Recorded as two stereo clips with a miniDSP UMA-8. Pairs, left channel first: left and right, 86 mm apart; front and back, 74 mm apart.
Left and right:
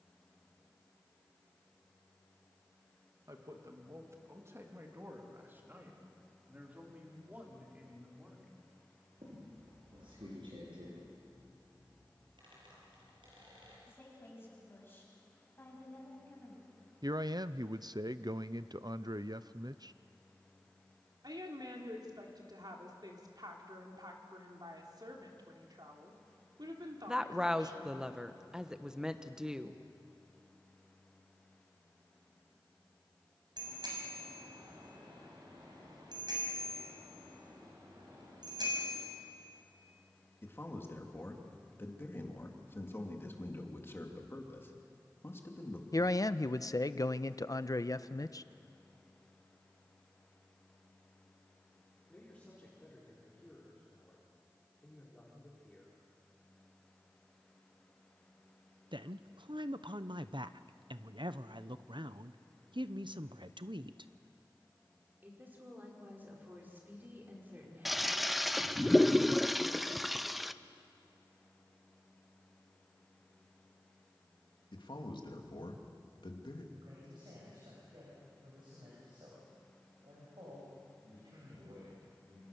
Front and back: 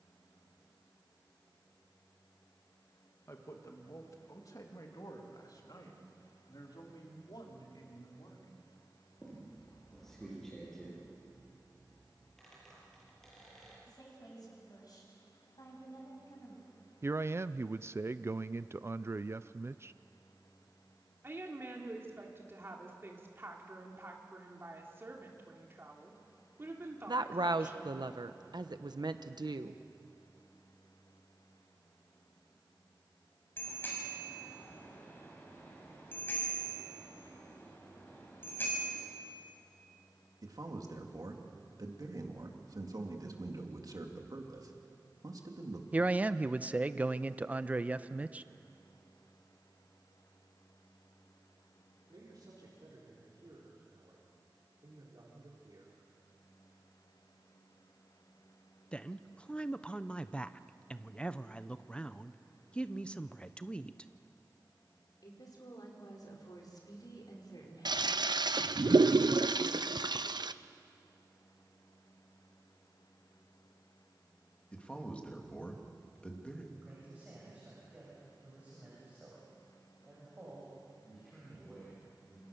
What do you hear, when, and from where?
3.3 s a man speaking: 45° right, 2 m; by 8.5 s 15° right, 5 m
9.2 s a squeak: 85° right, 8.5 m
13.9 s a woman speaking: 25° left, 8.5 m
17.0 s a man speaking: 125° right, 0.5 m
21.2 s a woman speaking: 125° right, 3.5 m
27.1 s a woman speaking: 170° right, 1.1 m
33.6 s a bicycle bell: 60° right, 7 m
40.4 s a man speaking: 150° left, 3 m
45.9 s a man speaking: 115° left, 0.7 m
52.1 s a man speaking: 165° left, 4.5 m
58.9 s a woman speaking: 75° right, 0.7 m
65.2 s a woman speaking: 25° right, 5.5 m
67.8 s a toilet flushing: straight behind, 0.6 m
74.7 s a man speaking: 75° left, 3 m
76.7 s a man speaking: 115° right, 7.5 m
81.0 s a man speaking: 90° right, 8.5 m